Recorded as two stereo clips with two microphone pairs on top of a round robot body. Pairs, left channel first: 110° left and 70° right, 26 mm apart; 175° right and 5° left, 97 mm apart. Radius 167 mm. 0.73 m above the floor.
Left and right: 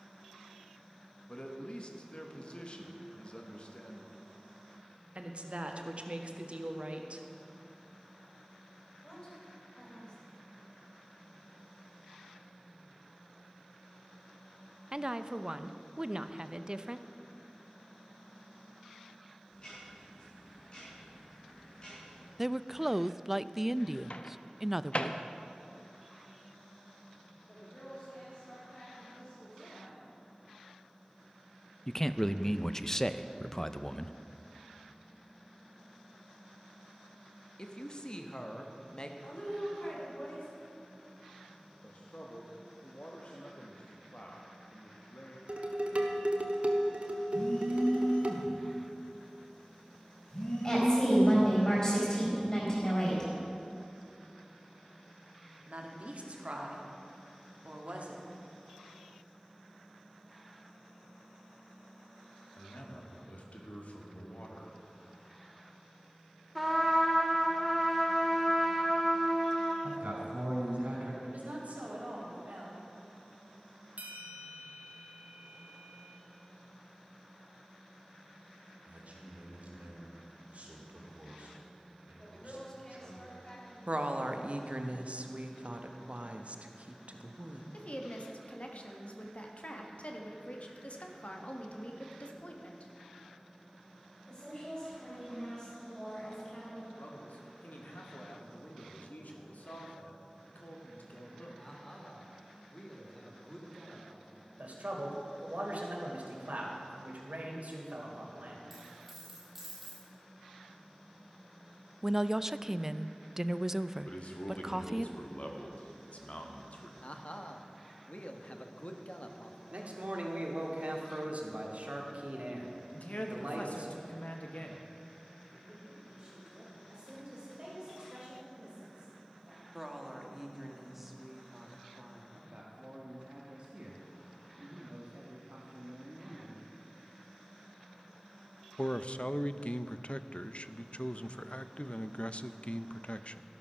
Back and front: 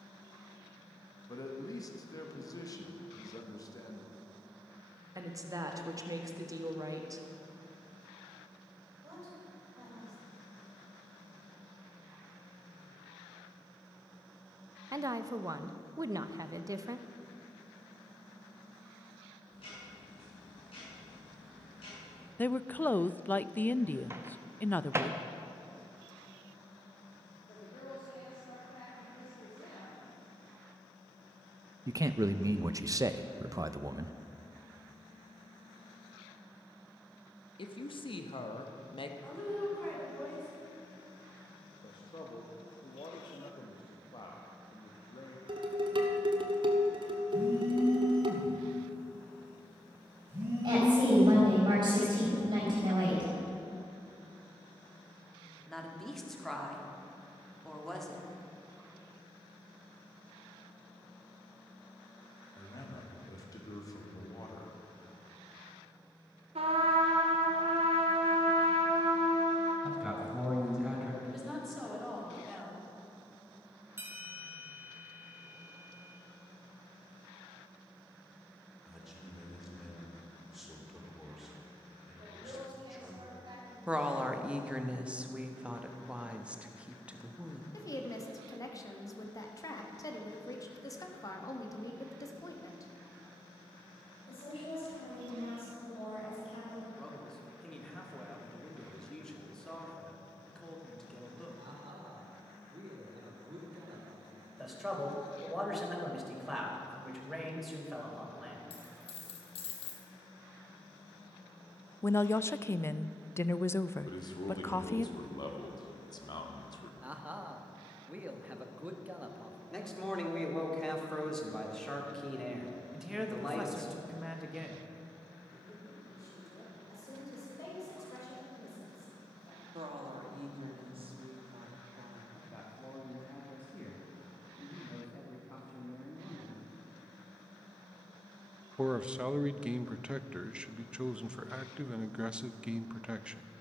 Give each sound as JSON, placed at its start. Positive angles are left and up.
{"t": 1.3, "sound": "a man speaking", "azimuth_deg": 155, "distance_m": 1.7}
{"t": 5.2, "sound": "a woman speaking", "azimuth_deg": -45, "distance_m": 1.7}
{"t": 9.0, "sound": "a woman speaking", "azimuth_deg": 60, "distance_m": 4.0}
{"t": 14.9, "sound": "a woman speaking", "azimuth_deg": -40, "distance_m": 0.8}
{"t": 19.5, "sound": "ticking", "azimuth_deg": 165, "distance_m": 6.5}
{"t": 22.4, "sound": "a woman speaking", "azimuth_deg": -125, "distance_m": 0.5}
{"t": 24.1, "sound": "a microwave", "azimuth_deg": 70, "distance_m": 0.8}
{"t": 27.5, "sound": "a woman speaking", "azimuth_deg": 160, "distance_m": 3.0}
{"t": 31.9, "sound": "a man speaking", "azimuth_deg": 45, "distance_m": 0.6}
{"t": 37.6, "sound": "a woman speaking", "azimuth_deg": 170, "distance_m": 1.1}
{"t": 39.2, "sound": "a woman speaking", "azimuth_deg": 115, "distance_m": 6.5}
{"t": 41.8, "sound": "a man speaking", "azimuth_deg": 155, "distance_m": 1.3}
{"t": 45.5, "sound": "dishes clattering", "azimuth_deg": -30, "distance_m": 1.3}
{"t": 47.3, "sound": "a phone buzzing", "azimuth_deg": 70, "distance_m": 4.5}
{"t": 50.6, "sound": "a woman speaking", "azimuth_deg": 55, "distance_m": 4.5}
{"t": 55.6, "sound": "a woman speaking", "azimuth_deg": -90, "distance_m": 2.5}
{"t": 62.6, "sound": "a man speaking", "azimuth_deg": 140, "distance_m": 2.0}
{"t": 66.5, "sound": "a trumpet", "azimuth_deg": 25, "distance_m": 1.3}
{"t": 69.8, "sound": "a man speaking", "azimuth_deg": -80, "distance_m": 5.5}
{"t": 71.2, "sound": "a woman speaking", "azimuth_deg": -85, "distance_m": 4.5}
{"t": 74.0, "sound": "a bell", "azimuth_deg": -60, "distance_m": 1.5}
{"t": 78.8, "sound": "a man speaking", "azimuth_deg": -80, "distance_m": 3.5}
{"t": 82.2, "sound": "a woman speaking", "azimuth_deg": 45, "distance_m": 4.0}
{"t": 83.9, "sound": "a woman speaking", "azimuth_deg": -75, "distance_m": 1.4}
{"t": 87.7, "sound": "a woman speaking", "azimuth_deg": 140, "distance_m": 1.9}
{"t": 94.3, "sound": "a woman speaking", "azimuth_deg": 175, "distance_m": 4.5}
{"t": 97.0, "sound": "a man speaking", "azimuth_deg": 105, "distance_m": 2.5}
{"t": 101.6, "sound": "a man speaking", "azimuth_deg": 35, "distance_m": 2.5}
{"t": 104.6, "sound": "a man speaking", "azimuth_deg": -80, "distance_m": 3.0}
{"t": 108.7, "sound": "a dropped coin", "azimuth_deg": -155, "distance_m": 1.2}
{"t": 112.0, "sound": "a woman speaking", "azimuth_deg": -125, "distance_m": 0.6}
{"t": 114.1, "sound": "a man speaking", "azimuth_deg": 145, "distance_m": 1.8}
{"t": 117.0, "sound": "a man speaking", "azimuth_deg": 80, "distance_m": 1.4}
{"t": 119.7, "sound": "a man speaking", "azimuth_deg": -90, "distance_m": 2.5}
{"t": 122.9, "sound": "a man speaking", "azimuth_deg": 95, "distance_m": 1.2}
{"t": 125.5, "sound": "a woman speaking", "azimuth_deg": -120, "distance_m": 4.5}
{"t": 129.7, "sound": "a woman speaking", "azimuth_deg": 10, "distance_m": 2.0}
{"t": 132.3, "sound": "a man speaking", "azimuth_deg": -105, "distance_m": 2.0}
{"t": 138.8, "sound": "a man speaking", "azimuth_deg": 90, "distance_m": 0.7}